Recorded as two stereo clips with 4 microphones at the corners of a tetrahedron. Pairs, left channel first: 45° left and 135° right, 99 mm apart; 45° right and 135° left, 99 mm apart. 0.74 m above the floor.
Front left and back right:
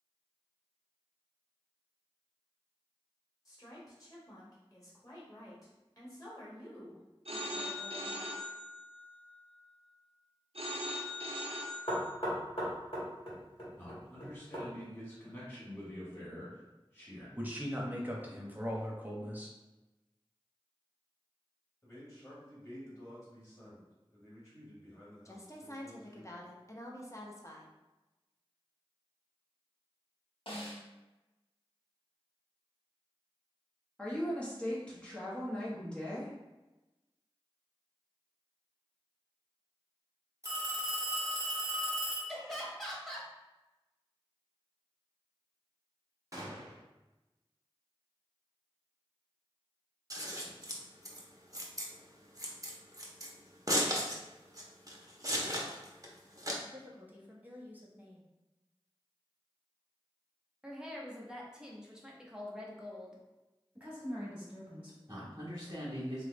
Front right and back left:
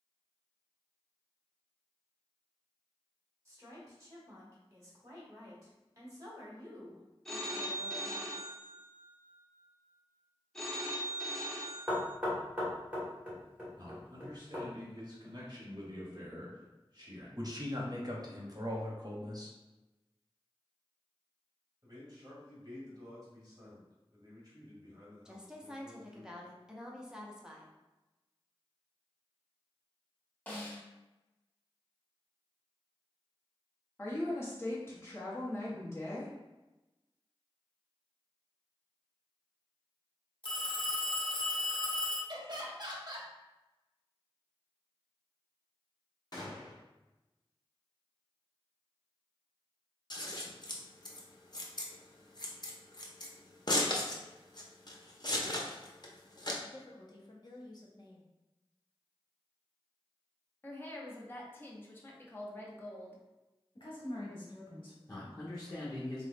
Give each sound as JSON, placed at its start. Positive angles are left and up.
{"t": 3.5, "sound": "a woman speaking", "azimuth_deg": 90, "distance_m": 1.5}
{"t": 7.2, "sound": "a phone ringing", "azimuth_deg": -130, "distance_m": 0.5}
{"t": 11.9, "sound": "knocking", "azimuth_deg": 55, "distance_m": 1.4}
{"t": 13.8, "sound": "a man speaking", "azimuth_deg": 110, "distance_m": 1.4}
{"t": 17.4, "sound": "a man speaking", "azimuth_deg": 160, "distance_m": 0.7}
{"t": 21.8, "sound": "a man speaking", "azimuth_deg": 95, "distance_m": 1.6}
{"t": 25.2, "sound": "a woman speaking", "azimuth_deg": 65, "distance_m": 0.5}
{"t": 30.5, "sound": "a snare drum", "azimuth_deg": 30, "distance_m": 0.9}
{"t": 34.0, "sound": "a woman speaking", "azimuth_deg": -25, "distance_m": 0.9}
{"t": 40.4, "sound": "a phone ringing", "azimuth_deg": -75, "distance_m": 1.0}
{"t": 42.3, "sound": "laughter", "azimuth_deg": 130, "distance_m": 0.8}
{"t": 46.3, "sound": "a gunshot", "azimuth_deg": -85, "distance_m": 0.8}
{"t": 50.1, "sound": "scissors", "azimuth_deg": -85, "distance_m": 0.6}
{"t": 56.6, "sound": "a woman speaking", "azimuth_deg": -70, "distance_m": 0.7}
{"t": 60.6, "sound": "a woman speaking", "azimuth_deg": -65, "distance_m": 0.6}
{"t": 63.8, "sound": "a woman speaking", "azimuth_deg": -65, "distance_m": 1.8}
{"t": 65.1, "sound": "a man speaking", "azimuth_deg": -85, "distance_m": 1.5}